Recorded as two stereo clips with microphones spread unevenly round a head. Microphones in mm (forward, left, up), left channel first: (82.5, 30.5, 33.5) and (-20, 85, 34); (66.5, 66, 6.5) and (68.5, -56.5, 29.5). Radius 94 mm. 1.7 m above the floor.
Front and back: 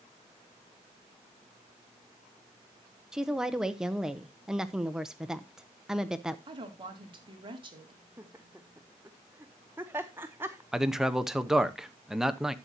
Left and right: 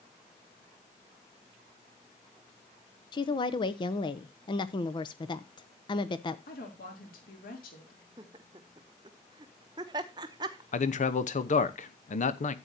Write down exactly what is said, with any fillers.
She's a wide-awake young lady, and nothing the worse for that. I'm a bit that... I don't want him to be wretched. I didn't travel till dark, and that night.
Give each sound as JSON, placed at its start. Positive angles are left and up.
{"t": 3.1, "sound": "a woman speaking", "azimuth_deg": 75, "distance_m": 0.6}
{"t": 6.5, "sound": "a woman speaking", "azimuth_deg": 105, "distance_m": 3.0}
{"t": 8.2, "sound": "laughter", "azimuth_deg": -135, "distance_m": 0.7}
{"t": 10.7, "sound": "a man speaking", "azimuth_deg": 65, "distance_m": 1.0}